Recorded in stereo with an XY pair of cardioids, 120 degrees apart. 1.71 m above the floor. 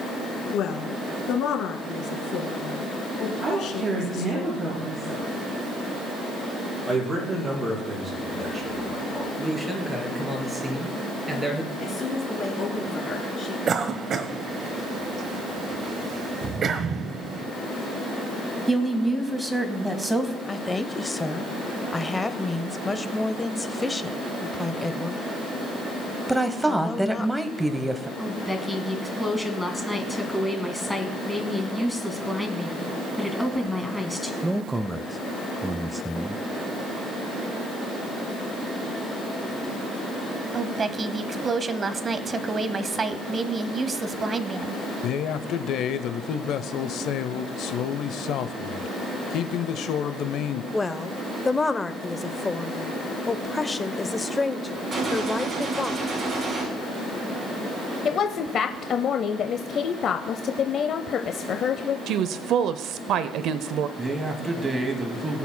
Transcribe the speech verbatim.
Well, the monarchy is a full. Well, Ashtar is never going. I have written a number of things in connection. Lucian kind of come on the scene, and there. As soon as the way opened for her, she. He only knew for certain that so. I thank you, sir. I have means much more than sufficient, replied Edward. But I thought oh, that not. it might be the effect. Oh, Becky, the explosion last night took away my sight, made me a useless blind man, but it opened my eyes too. No comments, Oh, Becky, the explosion last night took away my sight, made me a useless blind man. Day after day, the little vessel sailed slowly southward, keeping the shore of the main. Well, the monarchy is a foreigner. Oppression is a stranger, and her right is mocked. It was, in fact, a morning that Miss Katy thought must have been made on purpose for her to... She was full of spite against Lord... Day after day, the little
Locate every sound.
0.5 s a woman speaking: 65° left, 2 m
3.4 s a woman speaking: 25° right, 4 m
6.9 s a man speaking: 20° right, 5 m
9.4 s a man speaking: 5° right, 3 m
11.8 s a woman speaking: 35° left, 4 m
13.7 s a cough: 45° right, 1.1 m
18.7 s a woman speaking: 5° right, 1.6 m
20.5 s a woman speaking: 20° left, 0.8 m
26.3 s a woman speaking: 10° right, 0.9 m
28.2 s a woman speaking: 5° left, 2.0 m
34.4 s a man speaking: 10° right, 0.5 m
40.5 s a woman speaking: 30° right, 0.9 m
45.0 s a man speaking: 65° left, 0.6 m
50.7 s a woman speaking: 20° left, 0.7 m
54.9 s a gunshot: 40° right, 5.5 m
58.0 s a woman speaking: 50° left, 0.6 m
62.1 s a woman speaking: 65° right, 0.6 m
64.0 s a man speaking: 15° right, 2 m